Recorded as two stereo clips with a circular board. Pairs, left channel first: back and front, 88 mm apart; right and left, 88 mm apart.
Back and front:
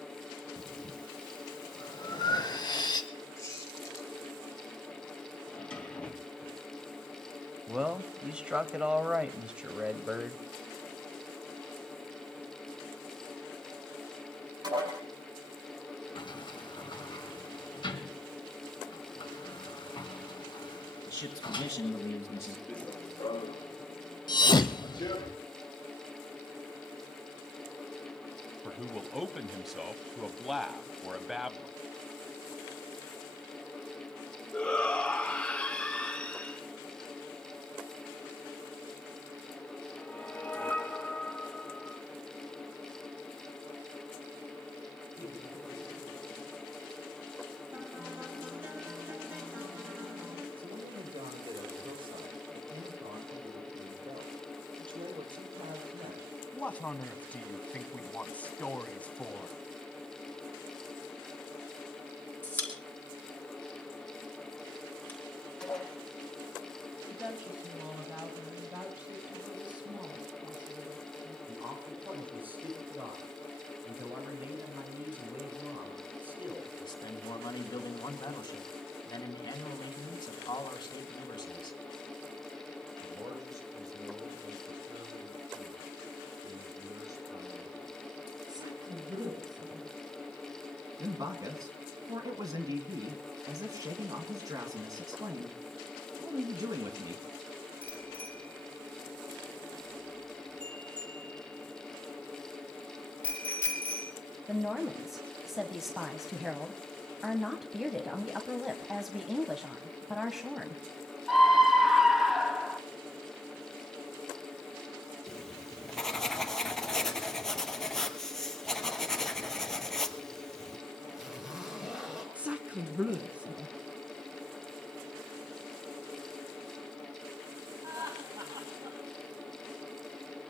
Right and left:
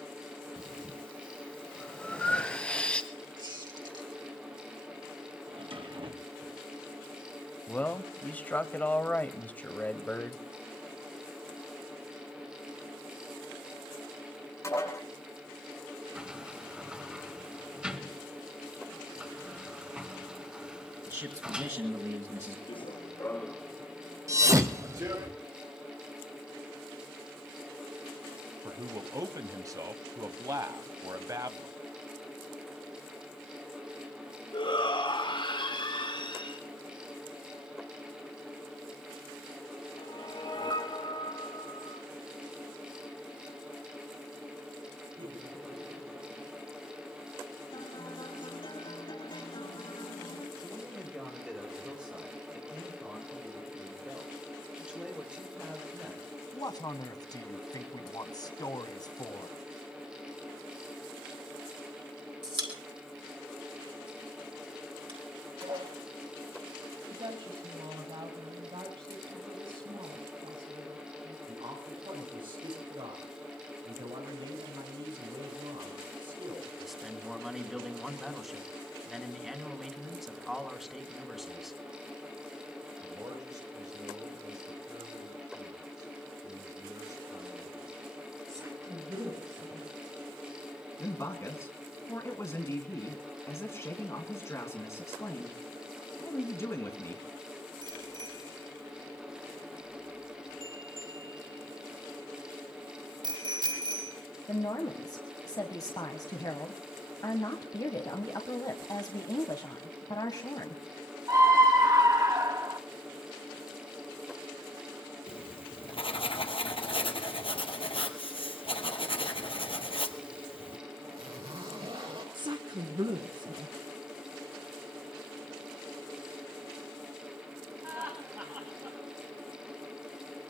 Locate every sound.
0.6 s breathing: 165° right, 1.5 m
3.4 s a squeak: 125° left, 2.5 m
5.5 s a drawer: 105° left, 2.5 m
7.7 s a man speaking: 55° right, 1.0 m
14.6 s dishes clattering: 35° right, 5.5 m
16.1 s a sliding door: 170° left, 2.5 m
21.1 s a man speaking: 135° left, 2.5 m
22.7 s running footsteps: 95° right, 1.0 m; by 25.3 s 140° left, 3 m
24.3 s a thud: 145° left, 1.1 m
28.6 s a man speaking: 85° left, 1.1 m
34.5 s a shout: 95° right, 5.5 m
40.0 s a whoosh: 110° right, 1.1 m
45.2 s cutlery clinking: 110° left, 3.5 m
47.7 s a guitar: 65° right, 4.5 m
50.6 s a man speaking: 10° left, 7 m
56.5 s a man speaking: 110° right, 1.6 m
62.4 s a pop: 110° left, 4.5 m
65.6 s dishes clattering: 100° left, 4 m
67.1 s a woman speaking: 75° left, 9 m
71.5 s a man speaking: 70° left, 8 m
76.8 s a man speaking: 175° left, 2.5 m
83.0 s a man speaking: 45° left, 7.5 m
88.5 s a woman speaking: 40° left, 7 m
91.0 s a man speaking: 35° right, 2.5 m
97.8 s a bicycle bell: 110° left, 5.5 m
104.5 s a woman speaking: 85° right, 1.5 m
111.3 s a scream: 85° left, 2.0 m
115.3 s writing: 95° right, 1.5 m
121.0 s a zipper: 85° left, 6.5 m
122.3 s a woman speaking: 75° left, 2 m
127.8 s laughter: 30° left, 2.5 m